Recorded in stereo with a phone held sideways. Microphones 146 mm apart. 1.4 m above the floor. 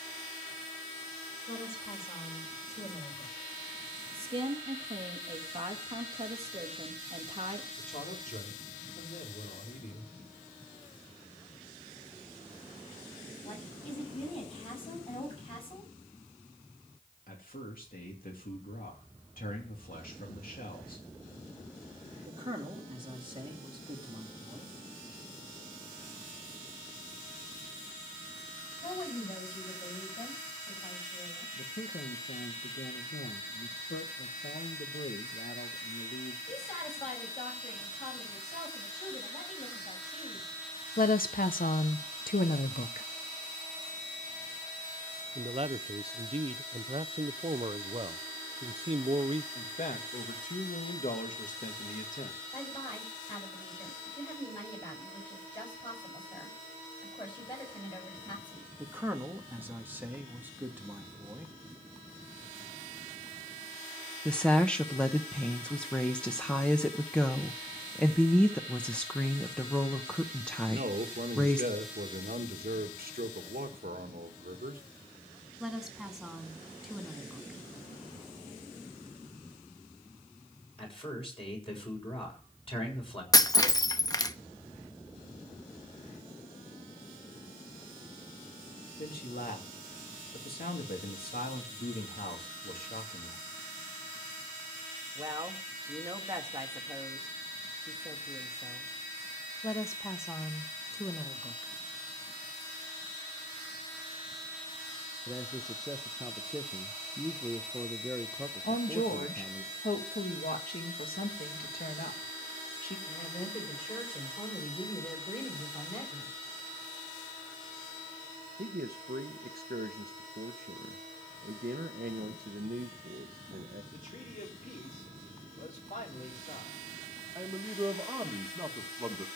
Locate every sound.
1.5 s a woman speaking: 40° left (ahead or behind), 5 m
4.1 s a woman speaking: 40° right (ahead or behind), 2.5 m
7.8 s a man speaking: 65° left (ahead or behind), 3 m
13.4 s a woman speaking: 35° left (ahead or behind), 7 m
17.3 s a man speaking: 75° left (ahead or behind), 3 m
22.2 s a man speaking: 35° right (ahead or behind), 3.5 m
28.8 s a woman speaking: 50° left (ahead or behind), 9 m
31.6 s a man speaking: 90° left, 1.2 m
36.5 s a woman speaking: 45° left (ahead or behind), 8 m
41.0 s a woman speaking: 70° left (ahead or behind), 0.9 m
45.4 s a man speaking: 40° right (ahead or behind), 0.6 m
49.5 s a man speaking: 60° left (ahead or behind), 1.8 m
52.5 s a woman speaking: 30° left (ahead or behind), 7.5 m
58.8 s a man speaking: 15° right (ahead or behind), 1.6 m
64.2 s a woman speaking: 5° left (ahead or behind), 0.9 m
70.7 s a man speaking: 80° right, 1.4 m
75.6 s a woman speaking: centre (ahead or behind), 2.5 m
80.8 s a man speaking: 35° left (ahead or behind), 6 m
83.3 s breaking glass: 25° left (ahead or behind), 0.7 m
89.0 s a man speaking: 80° left, 2.5 m
95.2 s a woman speaking: 25° right (ahead or behind), 2 m
99.6 s a woman speaking: 20° left (ahead or behind), 1.2 m
105.3 s a man speaking: centre (ahead or behind), 0.8 m
108.6 s a woman speaking: 80° left, 2 m
113.1 s a woman speaking: 40° left (ahead or behind), 8 m
118.6 s a man speaking: 85° right, 0.9 m
123.9 s a man speaking: 55° left (ahead or behind), 3 m
127.3 s a man speaking: 20° right (ahead or behind), 1.3 m